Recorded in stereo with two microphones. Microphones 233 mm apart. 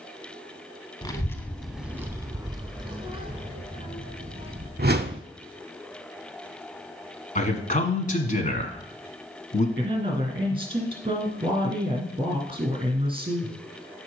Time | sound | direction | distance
1.0 | a child speaking | 15° left (ahead or behind) | 0.6 m
4.8 | a whoosh | 45° right (ahead or behind) | 0.5 m
7.3 | a man speaking | 35° left (ahead or behind) | 1.3 m
9.8 | a woman speaking | 25° right (ahead or behind) | 2.5 m